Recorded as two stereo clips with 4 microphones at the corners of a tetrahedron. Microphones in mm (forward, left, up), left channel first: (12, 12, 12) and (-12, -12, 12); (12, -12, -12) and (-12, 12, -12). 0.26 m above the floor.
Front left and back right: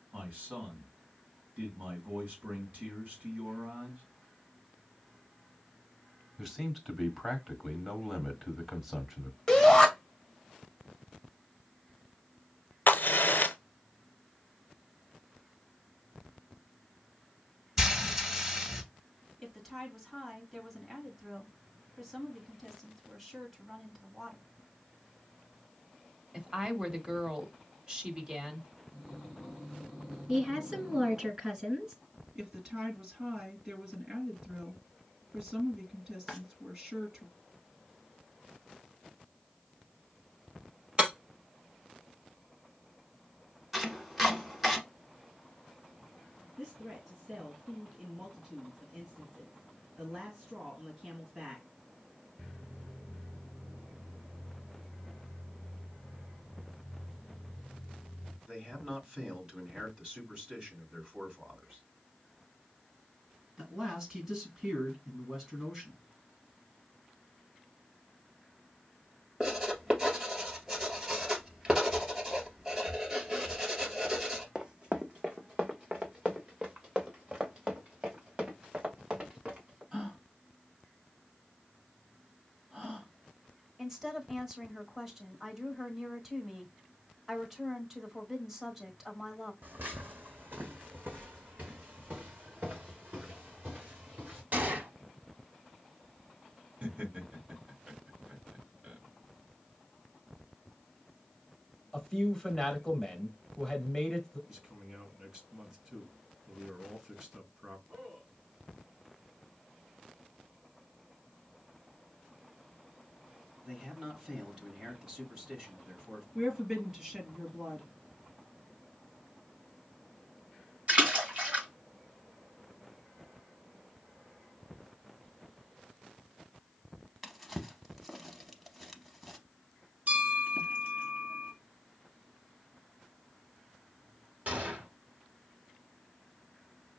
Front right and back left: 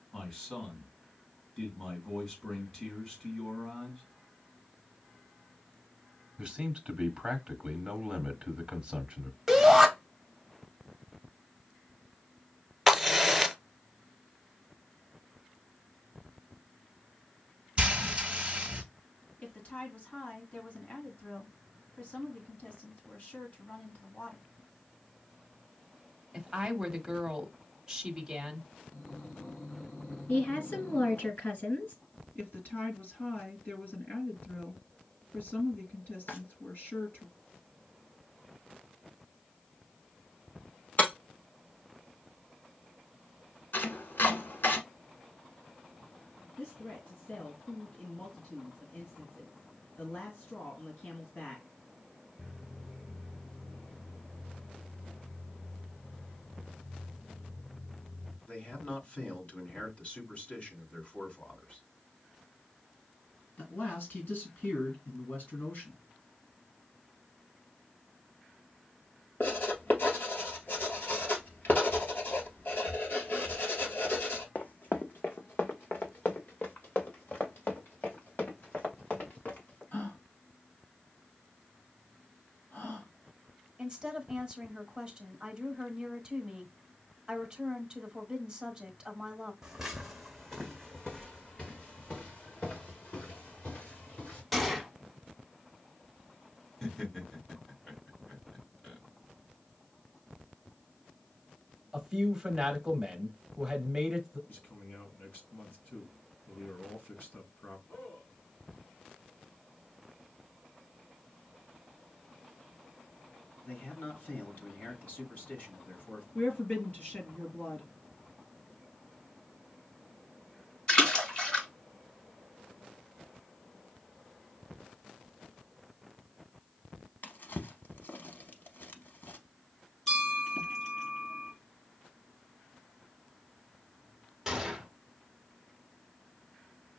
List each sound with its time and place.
0.1 s a man speaking: 105° right, 2.5 m
6.4 s a man speaking: 155° left, 1.3 m
9.5 s a shout: 70° left, 1.1 m
12.9 s a crack: 50° left, 0.7 m
17.8 s frying: 165° left, 1.7 m
19.4 s a woman speaking: 50° right, 1.7 m
26.3 s a woman speaking: 170° right, 1.1 m
28.9 s breathing: 70° right, 2.5 m
30.3 s a woman speaking: 70° right, 3 m
32.4 s a woman speaking: 65° right, 3 m
36.3 s a drawer: 55° right, 1.7 m
41.0 s breaking glass: 80° right, 3 m
43.7 s chopping: 55° right, 1.0 m
46.6 s a woman speaking: 60° right, 2.5 m
52.4 s footsteps: 155° right, 1.0 m; by 58.4 s 70° right, 4 m
58.5 s a man speaking: 85° right, 2 m
63.6 s a man speaking: 70° right, 2.5 m
69.4 s writing: 70° right, 1.6 m
74.5 s running footsteps: 75° right, 0.7 m
79.9 s a gasp: 70° right, 2 m
83.8 s a woman speaking: 165° left, 1.2 m
89.6 s footsteps: 150° right, 1.0 m; by 94.4 s 90° right, 3 m
94.5 s a gunshot: 135° right, 1.0 m
96.8 s laughter: 115° right, 1.6 m
101.9 s a man speaking: 95° left, 1.2 m
104.5 s a man speaking: 70° right, 2.5 m
107.9 s a man speaking: 90° right, 2 m
113.7 s a man speaking: 75° right, 2 m
116.3 s a woman speaking: 65° right, 3 m
120.9 s a splash: 100° right, 2.5 m
127.2 s a drawer: 50° right, 0.7 m
130.1 s a bell: 115° right, 2.5 m
134.5 s a gunshot: 150° right, 1.0 m